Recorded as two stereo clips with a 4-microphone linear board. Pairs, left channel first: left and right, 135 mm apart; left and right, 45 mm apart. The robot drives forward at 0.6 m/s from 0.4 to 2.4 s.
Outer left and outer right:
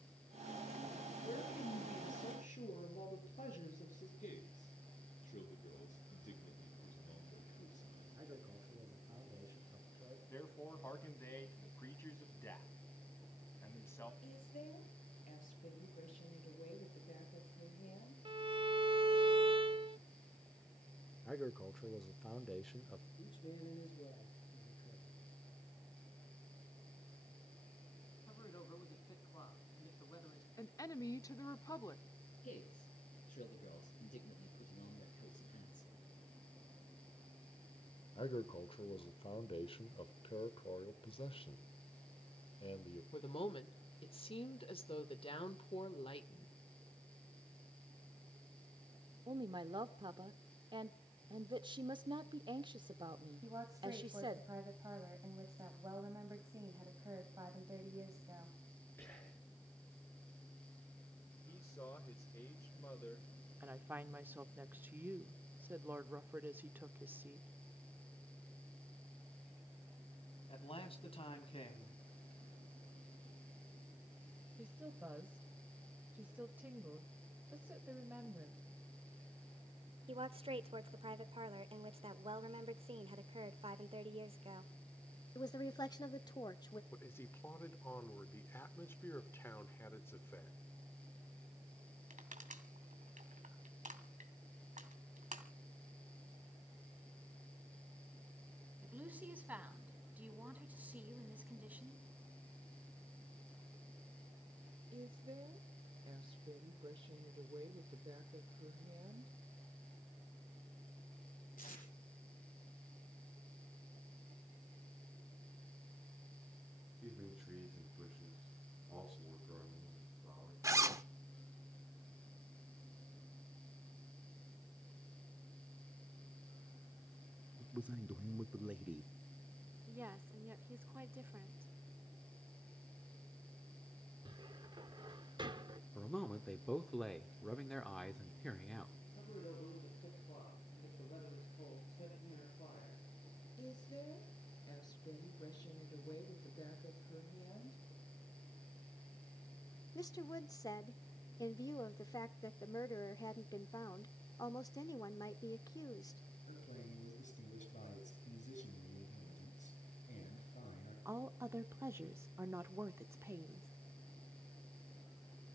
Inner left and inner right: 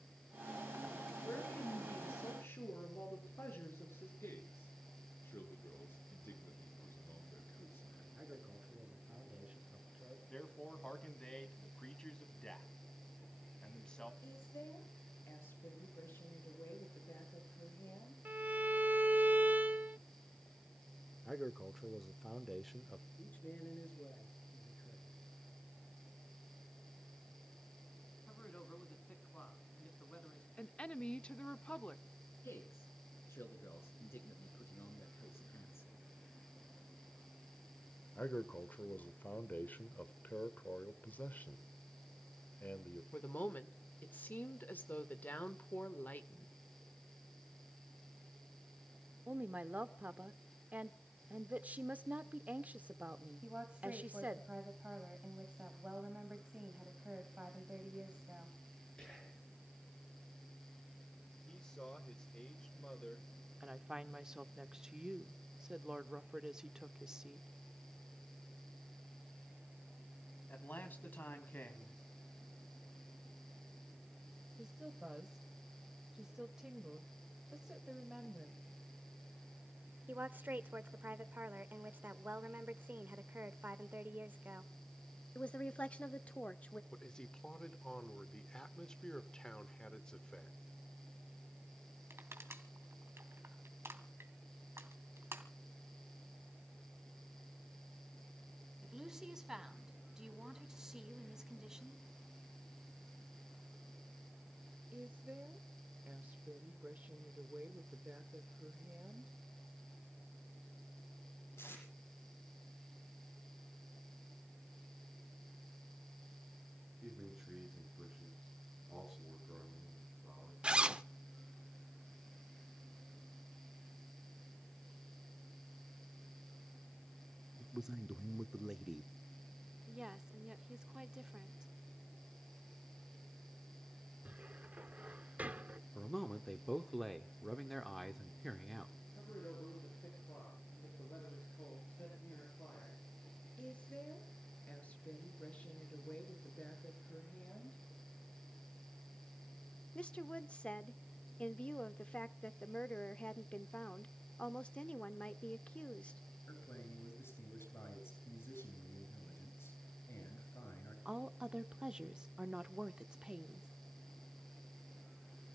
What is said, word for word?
Where can you be so sure of all the pleasures of the estate?" shrilled the girls, indignantly pointing off their coats. "Agriculture is the foundation of trade." "Therefore hearken they to the preachers of death, and themselves—" "Is there?" asked Peggy, brushing it away with the back of her hand. "Agriculture was the foundation of—" "Each man in his way," was the credit. "Cover it over with a thick cloth, and if the weather is—" "An enemy to the Republic." "Pigs!" shrilled the girls, indignantly putting on their coats and hats. "Agriculture was the foundation of territorial possession, and the—" For the moment, it seemed as though the downpour lightened. "Only my love, Papa, and and that she must not be anxious about me." He walked straight towards said, the private parlor in which that well-remembered scene had occurred five and thirty years ago. He saw his aged mother. "And I find myself next to you," said Lord Rufford as he took his seat. At last the time came. She still buzzed. She still tingled, just at the remembrance. He walked straight towards the private parlor in which that well-remembered scene had occurred five and thirty years ago. It was the reflection of the torch which... But as he plodded onward, the atmosphere of town had its effect. If Lucy is found, do you want her to see you in this condition?" "Is there?" asked Betty, brushing it away with the back of her hand. Evening trees and bushes also were growing in flowers. What was I doing with the lady? Yes, and yet he's quite different. For a moment they both lay, rubbing their eyes and peering out. "Cover it over with a thick cloth, and if the weather is cold, set it near a fire." "Is there?" asked Betty, brushing it away with the back of her hand. Mister Wood said, in view of the fact that the murderer hadn't been found, almost anyone might be accused. Her playing was distinguished by its musicianly intelligence and fine art. All other pleasures are not worth its pains.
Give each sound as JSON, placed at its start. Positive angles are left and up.
{"t": 1.2, "sound": "a woman speaking", "side_deg": 70, "distance_m": 8.5}
{"t": 4.2, "sound": "a man speaking", "side_deg": 70, "distance_m": 6.0}
{"t": 8.1, "sound": "a man speaking", "side_deg": -25, "distance_m": 6.5}
{"t": 10.3, "sound": "a man speaking", "side_deg": 20, "distance_m": 3.0}
{"t": 14.2, "sound": "a woman speaking", "side_deg": 80, "distance_m": 9.5}
{"t": 18.2, "sound": "a violin", "side_deg": -45, "distance_m": 1.0}
{"t": 21.2, "sound": "a man speaking", "side_deg": 0, "distance_m": 0.9}
{"t": 23.2, "sound": "a man speaking", "side_deg": 35, "distance_m": 6.5}
{"t": 28.3, "sound": "a man speaking", "side_deg": 30, "distance_m": 4.0}
{"t": 30.6, "sound": "a woman speaking", "side_deg": 25, "distance_m": 0.8}
{"t": 32.4, "sound": "a man speaking", "side_deg": 75, "distance_m": 5.0}
{"t": 38.1, "sound": "a man speaking", "side_deg": 45, "distance_m": 1.7}
{"t": 43.1, "sound": "a woman speaking", "side_deg": 45, "distance_m": 1.6}
{"t": 49.3, "sound": "a woman speaking", "side_deg": -35, "distance_m": 1.2}
{"t": 53.4, "sound": "a woman speaking", "side_deg": -25, "distance_m": 2.5}
{"t": 59.0, "sound": "whispering", "side_deg": 15, "distance_m": 7.5}
{"t": 61.5, "sound": "a man speaking", "side_deg": 20, "distance_m": 1.7}
{"t": 63.6, "sound": "a woman speaking", "side_deg": -15, "distance_m": 1.0}
{"t": 70.5, "sound": "a man speaking", "side_deg": 45, "distance_m": 4.0}
{"t": 74.6, "sound": "a woman speaking", "side_deg": -15, "distance_m": 2.0}
{"t": 80.1, "sound": "a woman speaking", "side_deg": -45, "distance_m": 1.5}
{"t": 85.3, "sound": "a woman speaking", "side_deg": 30, "distance_m": 0.9}
{"t": 86.9, "sound": "a man speaking", "side_deg": 20, "distance_m": 1.6}
{"t": 92.1, "sound": "crushing", "side_deg": -70, "distance_m": 2.5}
{"t": 98.8, "sound": "a woman speaking", "side_deg": -10, "distance_m": 3.5}
{"t": 104.9, "sound": "a woman speaking", "side_deg": -40, "distance_m": 1.3}
{"t": 111.6, "sound": "tape being pulled", "side_deg": 90, "distance_m": 7.5}
{"t": 117.0, "sound": "a man speaking", "side_deg": -10, "distance_m": 8.0}
{"t": 120.6, "sound": "a zipper", "side_deg": -25, "distance_m": 0.8}
{"t": 127.6, "sound": "a man speaking", "side_deg": -10, "distance_m": 0.9}
{"t": 129.9, "sound": "a woman speaking", "side_deg": -15, "distance_m": 1.0}
{"t": 134.2, "sound": "a cupboard door", "side_deg": -35, "distance_m": 0.7}
{"t": 135.9, "sound": "a man speaking", "side_deg": 5, "distance_m": 1.0}
{"t": 139.2, "sound": "a man speaking", "side_deg": 55, "distance_m": 8.5}
{"t": 143.6, "sound": "a woman speaking", "side_deg": 30, "distance_m": 8.0}
{"t": 149.9, "sound": "a woman speaking", "side_deg": 25, "distance_m": 1.0}
{"t": 156.5, "sound": "a man speaking", "side_deg": 70, "distance_m": 9.0}
{"t": 161.1, "sound": "a woman speaking", "side_deg": -20, "distance_m": 0.8}